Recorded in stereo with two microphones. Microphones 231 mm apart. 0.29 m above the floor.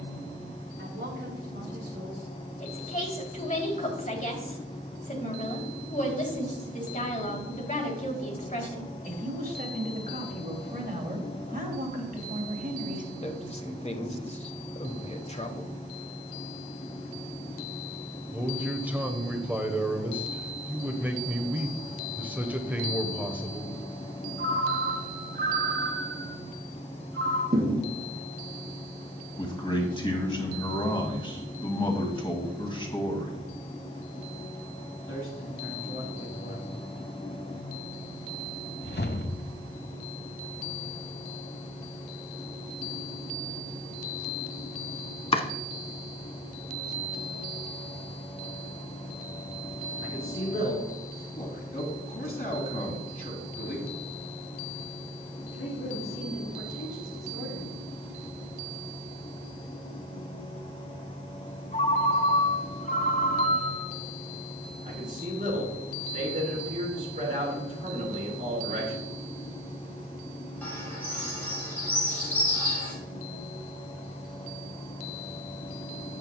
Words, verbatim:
It's a case of too many cooks, I guess, said Marilla, who had listened to this dialogue with a rather guilty expression. If you will step into the coffee room for an hour, I'll walk up to Farmer Henry's. Noticing things is only in trouble. Hold your tongue, replied Aramis. You would make me weep if such a thing were possible. With great tears in her eyes, the mother told her story. Thurston turned joyfully toward her. I can see little. Look, of course I'll come, chirped Billy. The three rooms seemed in portentous disorder. See little, save that it appeared to spread out interminably in all directions.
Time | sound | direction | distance
0.8 | a woman speaking | 50° right (ahead or behind) | 3.5 m
2.6 | a woman speaking | 35° left (ahead or behind) | 1.9 m
9.0 | a man speaking | 35° right (ahead or behind) | 1.7 m
13.2 | a man speaking | 30° left (ahead or behind) | 0.9 m
18.3 | a man speaking | 5° right (ahead or behind) | 0.9 m
24.4 | a ringtone | 55° right (ahead or behind) | 1.8 m
27.5 | a thud | 40° right (ahead or behind) | 4 m
29.4 | a man speaking | 20° left (ahead or behind) | 1.7 m
35.1 | a man speaking | 65° left (ahead or behind) | 3 m
38.8 | a whoosh | 50° left (ahead or behind) | 0.6 m
45.3 | chopping | 25° left (ahead or behind) | 0.7 m
50.0 | a man speaking | 60° left (ahead or behind) | 2 m
51.4 | a man speaking | 40° left (ahead or behind) | 3 m
55.4 | a woman speaking | 70° left (ahead or behind) | 4.5 m
61.7 | a ringtone | 35° left (ahead or behind) | 1.3 m
64.8 | a man speaking | 35° right (ahead or behind) | 4 m
70.6 | a bird | 10° left (ahead or behind) | 3.5 m